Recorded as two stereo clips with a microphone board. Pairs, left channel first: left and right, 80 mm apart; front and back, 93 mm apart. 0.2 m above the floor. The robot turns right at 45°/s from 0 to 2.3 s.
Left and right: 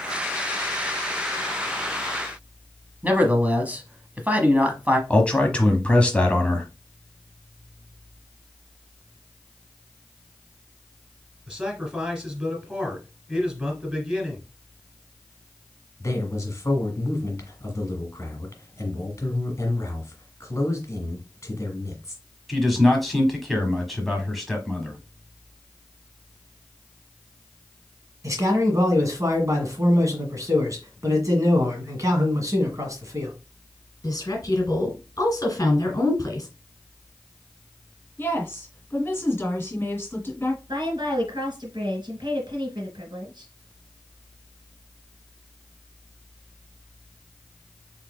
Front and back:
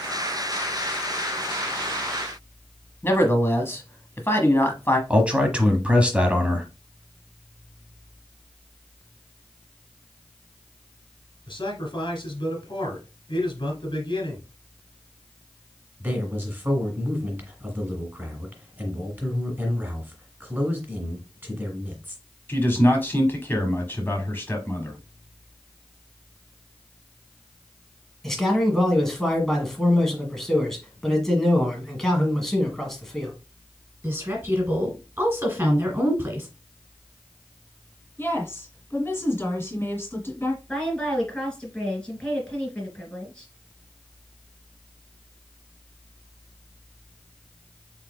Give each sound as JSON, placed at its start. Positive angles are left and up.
{"t": 3.0, "sound": "a man speaking", "azimuth_deg": -35, "distance_m": 1.1}
{"t": 5.1, "sound": "a man speaking", "azimuth_deg": 130, "distance_m": 1.0}
{"t": 11.5, "sound": "a man speaking", "azimuth_deg": -15, "distance_m": 1.9}
{"t": 16.0, "sound": "a man speaking", "azimuth_deg": 120, "distance_m": 1.7}
{"t": 22.5, "sound": "a man speaking", "azimuth_deg": 0, "distance_m": 1.2}
{"t": 28.2, "sound": "a man speaking", "azimuth_deg": -85, "distance_m": 1.5}
{"t": 34.0, "sound": "a woman speaking", "azimuth_deg": 120, "distance_m": 2.0}
{"t": 38.2, "sound": "a woman speaking", "azimuth_deg": 45, "distance_m": 1.5}
{"t": 40.7, "sound": "a woman speaking", "azimuth_deg": -80, "distance_m": 2.5}